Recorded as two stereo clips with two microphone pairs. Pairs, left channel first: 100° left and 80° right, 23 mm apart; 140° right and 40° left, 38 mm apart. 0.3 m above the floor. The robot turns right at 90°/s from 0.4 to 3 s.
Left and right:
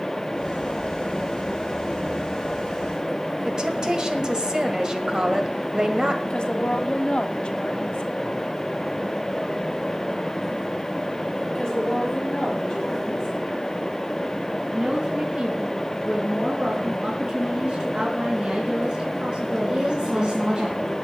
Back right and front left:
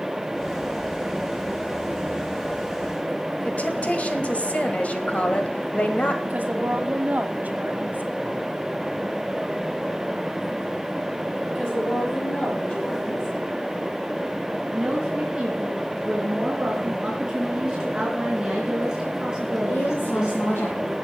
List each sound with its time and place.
3.5 s a woman speaking: 115° right, 1.6 m
6.2 s a woman speaking: 70° left, 1.3 m
11.5 s a woman speaking: 165° left, 9.5 m
14.7 s a woman speaking: 30° right, 4 m
19.7 s a woman speaking: 130° right, 2.5 m